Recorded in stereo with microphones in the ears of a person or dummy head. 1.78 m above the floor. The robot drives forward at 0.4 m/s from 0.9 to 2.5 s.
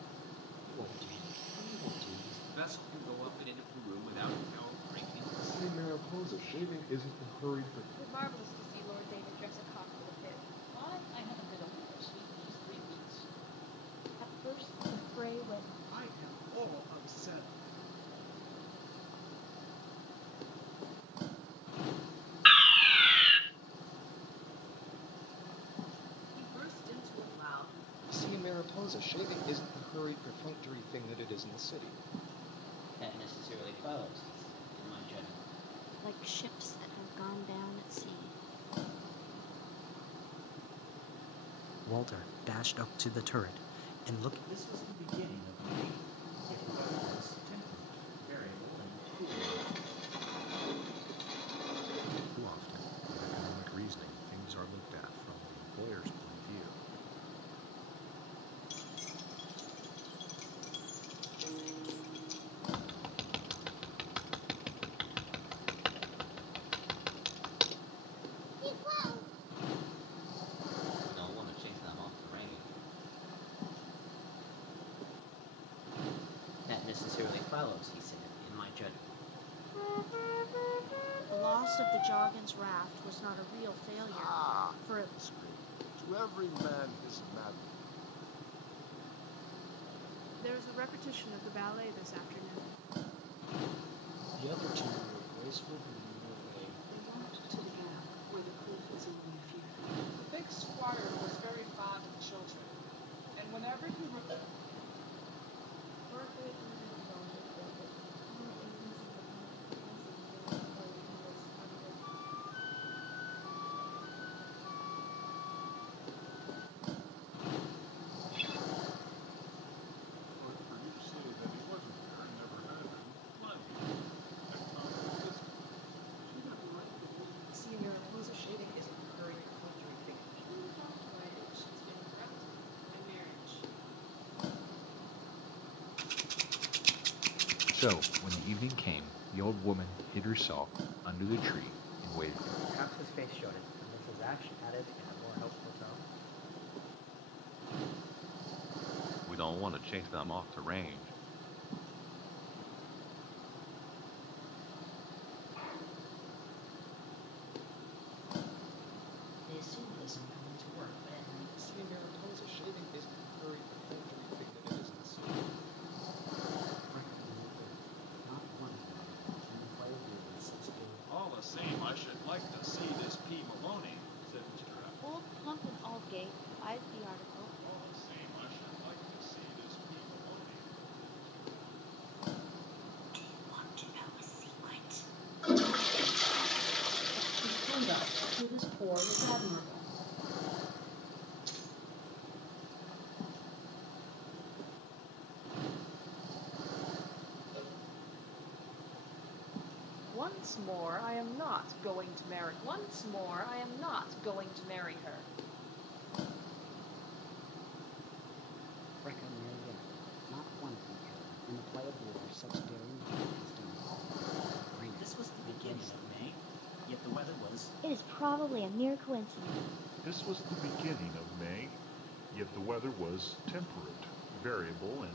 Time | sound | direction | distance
0.7 | a man speaking | 40° right (ahead or behind) | 5 m
2.5 | a man speaking | 80° right | 2.5 m
5.4 | a man speaking | 15° left (ahead or behind) | 2.5 m
7.9 | a woman speaking | 15° left (ahead or behind) | 1.8 m
10.7 | a man speaking | 30° left (ahead or behind) | 4.5 m
14.2 | a woman speaking | 25° left (ahead or behind) | 1.6 m
15.9 | a woman speaking | 65° right (ahead or behind) | 3 m
22.4 | a fire alarm | 5° right (ahead or behind) | 1.4 m
26.4 | a woman speaking | 80° right | 4.5 m
28.1 | a man speaking | 25° left (ahead or behind) | 1.4 m
33.0 | a man speaking | 5° right (ahead or behind) | 3.5 m
36.0 | a woman speaking | 55° left (ahead or behind) | 0.7 m
41.9 | a man speaking | 75° left (ahead or behind) | 0.5 m
44.5 | a man speaking | 65° right (ahead or behind) | 4 m
49.0 | crushing | 5° right (ahead or behind) | 6 m
52.4 | a man speaking | 75° right (ahead or behind) | 1.1 m
58.7 | keys jangling | 40° left (ahead or behind) | 3.5 m
61.4 | a piano | 40° left (ahead or behind) | 2 m
62.7 | a clap | 5° right (ahead or behind) | 1.8 m
68.6 | a child speaking | 25° right (ahead or behind) | 1.7 m
71.0 | a man speaking | 30° right (ahead or behind) | 4.5 m
76.7 | a man speaking | 60° left (ahead or behind) | 1.6 m
79.7 | a flute | 30° left (ahead or behind) | 0.6 m
81.3 | a woman speaking | 55° right (ahead or behind) | 0.8 m
84.1 | a man speaking | 80° left | 0.6 m
90.4 | a woman speaking | 50° right (ahead or behind) | 0.8 m
94.4 | a man speaking | 35° right (ahead or behind) | 2.5 m
96.9 | a woman speaking | 75° right (ahead or behind) | 4.5 m
100.2 | a woman speaking | 25° right (ahead or behind) | 3.5 m
104.3 | a cowbell | 25° right (ahead or behind) | 3.5 m
106.1 | a woman speaking | 10° right (ahead or behind) | 4 m
112.0 | a flute | 75° left (ahead or behind) | 1.5 m
118.2 | a guitar | 5° right (ahead or behind) | 0.8 m
120.4 | a man speaking | 75° right (ahead or behind) | 3 m
126.2 | a woman speaking | 75° right (ahead or behind) | 5.5 m
127.5 | a man speaking | 75° right (ahead or behind) | 4 m
130.3 | a woman speaking | 40° right (ahead or behind) | 7 m
136.0 | scissors | 50° right (ahead or behind) | 0.6 m
137.7 | a man speaking | 20° left (ahead or behind) | 0.6 m
142.7 | a man speaking | 45° left (ahead or behind) | 1.8 m
149.3 | a man speaking | 5° right (ahead or behind) | 0.6 m
155.6 | a clunk | 25° left (ahead or behind) | 5 m
159.5 | a man speaking | centre (ahead or behind) | 8 m
161.5 | a man speaking | 35° right (ahead or behind) | 2.5 m
166.9 | a man speaking | 80° right | 2.5 m
171.1 | a man speaking | 85° left | 2.5 m
175.0 | a woman speaking | centre (ahead or behind) | 1.1 m
177.6 | a man speaking | 65° right (ahead or behind) | 4 m
183.1 | whispering | 30° right (ahead or behind) | 1.6 m
185.4 | a toilet flushing | centre (ahead or behind) | 1.0 m
187.4 | a woman speaking | 30° right (ahead or behind) | 4.5 m
188.9 | a doorbell | 85° right | 5 m
191.5 | a dropped coin | 30° right (ahead or behind) | 5.5 m
197.5 | a cowbell | 30° right (ahead or behind) | 5.5 m
200.1 | a woman speaking | 15° right (ahead or behind) | 1.4 m
202.6 | a woman speaking | 5° left (ahead or behind) | 2.5 m
209.0 | a man speaking | 5° right (ahead or behind) | 1.3 m
215.0 | a man speaking | 75° left (ahead or behind) | 2 m
217.8 | a woman speaking | 10° right (ahead or behind) | 0.7 m
220.0 | a man speaking | 5° right (ahead or behind) | 0.7 m